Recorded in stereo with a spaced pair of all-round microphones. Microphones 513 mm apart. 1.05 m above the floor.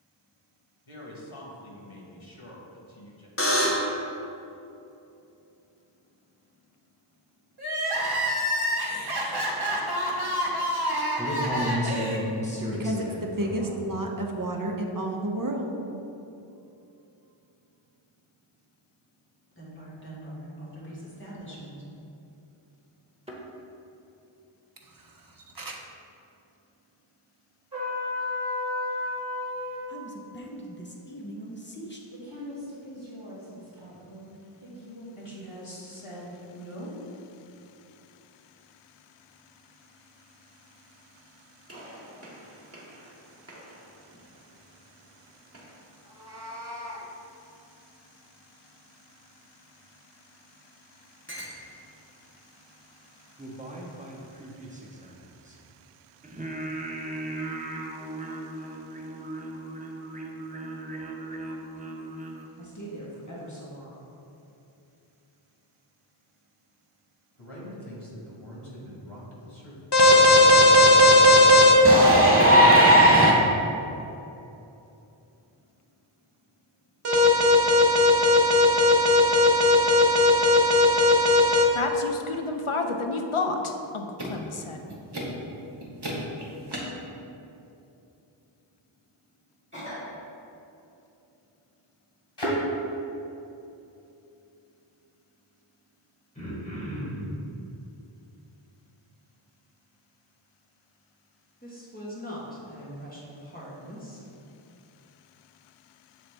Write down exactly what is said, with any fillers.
Very softly, making sure that you What is wrong with saying Because seriously? it's the biggest lot of water in all the world. Denmark, Denmark, after peace establishment. I was abandoned this evening on the seashore. The candlestick is yours, Miss Caldwell. Thank you. And she has said no? Will abide by the previous examples. I stayed there for ever so long. The writer thinks that the worms have been brought to the surface. Perhaps you scooted them farther than you thought, Uncle Clem said. This was not an impression of hardness.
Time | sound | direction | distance
0.9 | a woman speaking | 65° left (ahead or behind) | 1.2 m
3.4 | a buzzer | 30° left (ahead or behind) | 0.5 m
7.6 | crying | 50° right (ahead or behind) | 0.8 m
11.2 | a man speaking | 15° left (ahead or behind) | 0.7 m
12.7 | a woman speaking | 40° right (ahead or behind) | 0.6 m
19.5 | a woman speaking | 20° left (ahead or behind) | 1.7 m
23.3 | a thud | 10° right (ahead or behind) | 0.8 m
24.8 | a camera shutter | 45° right (ahead or behind) | 0.5 m
27.7 | a trumpet | 45° right (ahead or behind) | 1.8 m
29.9 | a man speaking | 25° left (ahead or behind) | 0.5 m
32.1 | a woman speaking | 55° left (ahead or behind) | 1.1 m
35.2 | a woman speaking | 75° left (ahead or behind) | 1.6 m
41.7 | a gunshot | 30° right (ahead or behind) | 1.1 m
46.0 | a cat meowing | 50° right (ahead or behind) | 1.0 m
51.3 | a clink | 25° right (ahead or behind) | 1.0 m
53.4 | a man speaking | 15° right (ahead or behind) | 0.7 m
56.2 | singing | 15° right (ahead or behind) | 0.5 m
62.6 | a woman speaking | 35° left (ahead or behind) | 0.7 m
67.4 | a man speaking | 80° left | 1.8 m
69.9 | an alarm | 50° left (ahead or behind) | 0.8 m
71.8 | a shout | 25° right (ahead or behind) | 1.1 m
77.0 | an alarm | 70° right (ahead or behind) | 0.6 m
81.8 | a woman speaking | 70° left (ahead or behind) | 0.6 m
84.2 | ticking | 50° right (ahead or behind) | 1.0 m
89.7 | a cough | 20° left (ahead or behind) | 1.6 m
92.4 | a thud | 75° left (ahead or behind) | 1.9 m
96.3 | throat clearing | 15° left (ahead or behind) | 1.9 m
101.6 | a woman speaking | 15° left (ahead or behind) | 1.4 m